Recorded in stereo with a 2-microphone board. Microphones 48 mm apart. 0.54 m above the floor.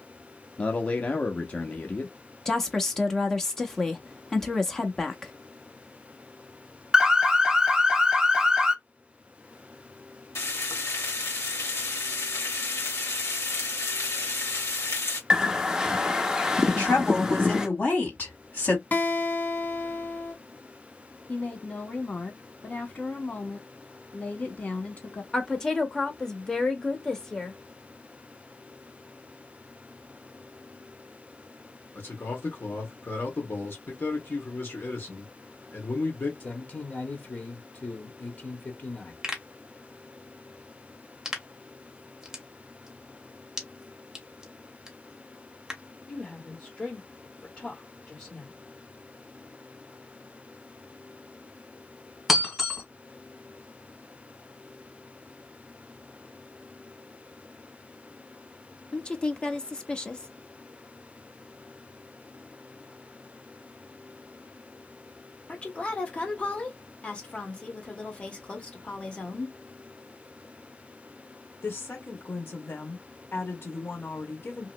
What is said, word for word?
Not a late hour, returned the idiot. Jasper stood rather stiffly and threw his head back. The trouble was in the weight, said... He made no remark, but after a moment, laid it down and took up... Our potato crop is very good this year. I took off the cloth, got out the balls, picked out a cue from Mister Edison, and when we picked... seventeen ninety-three to eighteen fifty-nine. You haven't strength for talk just now. Don't you think that is suspicious? Aren't you glad I've come, Polly? Asked Phronsie, with her little face close to Polly's own. This second glimpse of them, added to the one already given,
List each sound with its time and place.
0.6 s a man speaking: 25° left (ahead or behind), 0.6 m
2.5 s a woman speaking: 5° left (ahead or behind), 0.6 m
6.9 s an alarm: 15° right (ahead or behind), 0.5 m
10.3 s frying: 65° left (ahead or behind), 1.6 m
15.3 s a bird: 15° right (ahead or behind), 0.7 m
16.7 s a woman speaking: 40° left (ahead or behind), 2.5 m
18.9 s a guitar: 40° left (ahead or behind), 1.2 m
21.3 s a woman speaking: 30° left (ahead or behind), 1.5 m
25.3 s a woman speaking: 10° left (ahead or behind), 0.9 m
31.9 s a man speaking: 45° left (ahead or behind), 1.5 m
36.4 s a man speaking: 35° left (ahead or behind), 1.2 m
39.2 s a pop: 15° right (ahead or behind), 1.1 m
46.1 s a woman speaking: 15° left (ahead or behind), 1.9 m
52.3 s breaking glass: 5° right (ahead or behind), 1.9 m
58.9 s a woman speaking: 20° left (ahead or behind), 0.7 m
65.5 s a woman speaking: 25° left (ahead or behind), 1.2 m
71.6 s a woman speaking: 50° left (ahead or behind), 1.4 m